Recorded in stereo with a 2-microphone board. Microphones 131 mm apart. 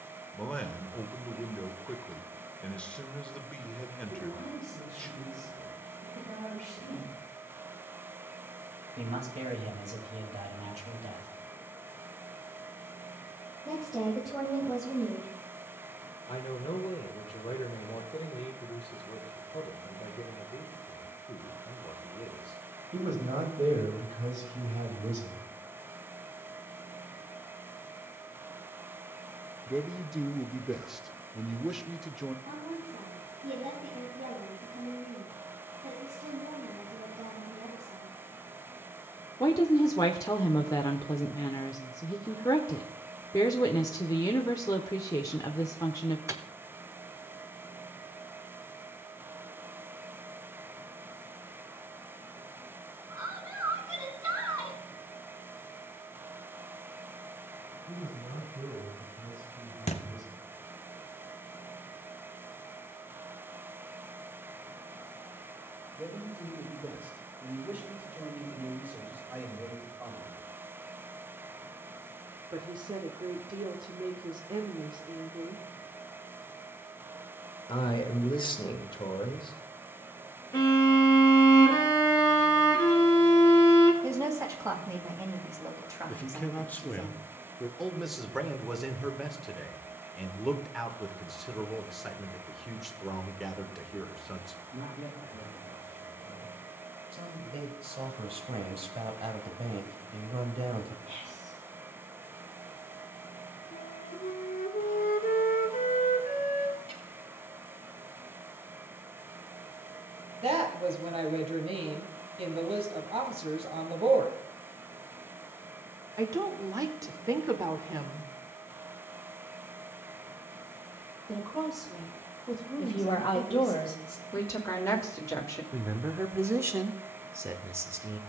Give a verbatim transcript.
Milan opened the window quickly, and as soon as the bee had The entered, water she... solutions. What about our sheep? We must bury him as if he had died a natural death. Next day, the tournament was renewed. I know no way in which a writer may more fittingly introduce his work to the public than by giving a brief account of who and what he is. He was not there because he had risen. Whatever you do will be best. When you wish me to join... On one side, he had left the earth yellow, becoming new, but it was still morning as it had done on the other side. Why doesn't his wife tell him of that unpleasant mannerism so he can correct it? Bears witness to the universal appreciation of this function of... He was not there because he had risen. Whatever you do will be best. When you wish me to join you in your researches, I am ready to follow you. But he said a great deal to make his enemies angry. I am listening, Torrens. There's no such cloth made by any of these local tribes. If you cannot swim... Old Missus Brand was in her best today, and looked out with considerable excitement at the huge throng gathered to hear her son's... Not yet, my grandfather. Some big sulfur springs spout out of the bank and run down to... Yes! That was when I read your name in the list of officers on the board. I don't like to think about him. In a crossway with rooms. If you are outdoors, we took our next objection. Remember her position, said Missus Dean.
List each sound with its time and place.
0.3 s a man speaking: 10° left (ahead or behind), 1.0 m
4.1 s a man speaking: 70° right (ahead or behind), 7.5 m
9.0 s a man speaking: 60° right (ahead or behind), 3 m
13.7 s a woman speaking: centre (ahead or behind), 2.5 m
16.3 s a man speaking: 45° left (ahead or behind), 1.3 m
22.9 s a man speaking: 60° right (ahead or behind), 3 m
29.7 s a man speaking: 5° right (ahead or behind), 0.7 m
32.5 s a woman speaking: 70° right (ahead or behind), 3.5 m
39.4 s a woman speaking: 25° left (ahead or behind), 0.8 m
46.3 s a microwave: 20° right (ahead or behind), 0.7 m
53.1 s a woman speaking: 25° right (ahead or behind), 4 m
57.9 s a man speaking: 80° right, 7 m
59.9 s a thud: 60° left (ahead or behind), 0.9 m
66.0 s a man speaking: 15° right (ahead or behind), 2.5 m
72.5 s a woman speaking: 35° right (ahead or behind), 0.9 m
77.7 s a man speaking: 35° left (ahead or behind), 1.3 m
80.5 s a violin: 25° left (ahead or behind), 2 m
84.0 s a woman speaking: 25° right (ahead or behind), 2 m
86.1 s a man speaking: 15° left (ahead or behind), 0.9 m
87.8 s a man speaking: centre (ahead or behind), 1.3 m
94.7 s a man speaking: 85° right, 6.5 m
97.1 s a man speaking: 45° right (ahead or behind), 1.7 m
101.0 s whispering: 75° right (ahead or behind), 4 m
103.7 s a flute: 80° left, 1.1 m
106.9 s a snare drum: 45° right (ahead or behind), 4.5 m
110.4 s a woman speaking: 50° right (ahead or behind), 2 m
116.2 s a woman speaking: 25° right (ahead or behind), 1.0 m
121.3 s a woman speaking: centre (ahead or behind), 1.3 m
122.8 s a woman speaking: 35° left (ahead or behind), 1.3 m
124.3 s a woman speaking: 20° left (ahead or behind), 1.5 m
125.7 s a man speaking: 20° right (ahead or behind), 0.8 m